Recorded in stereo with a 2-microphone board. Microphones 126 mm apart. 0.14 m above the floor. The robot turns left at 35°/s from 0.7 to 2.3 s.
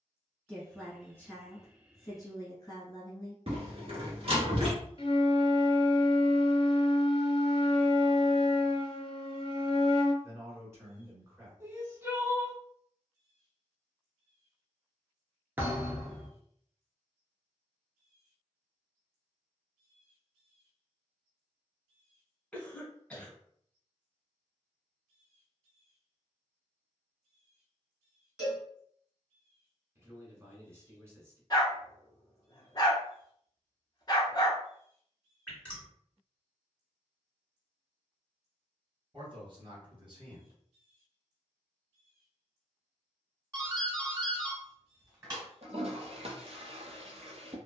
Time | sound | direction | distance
0.5 | a woman speaking | 165° left | 1.4 m
3.5 | a door slam | 50° right (ahead or behind) | 1.3 m
5.0 | a flute | 55° left (ahead or behind) | 0.5 m
10.2 | a man speaking | 25° right (ahead or behind) | 1.5 m
11.6 | crying | 20° right (ahead or behind) | 0.7 m
15.6 | a thud | 15° right (ahead or behind) | 0.9 m
22.5 | a cough | 10° left (ahead or behind) | 1.0 m
28.4 | a cowbell | 5° right (ahead or behind) | 1.8 m
29.9 | a man speaking | 20° right (ahead or behind) | 1.1 m
31.5 | a dog barking | 35° left (ahead or behind) | 0.8 m
35.5 | dripping | 15° left (ahead or behind) | 1.9 m
39.1 | a man speaking | 45° right (ahead or behind) | 1.7 m
43.5 | a doorbell | 30° right (ahead or behind) | 1.9 m
45.6 | a toilet flushing | 60° right (ahead or behind) | 0.7 m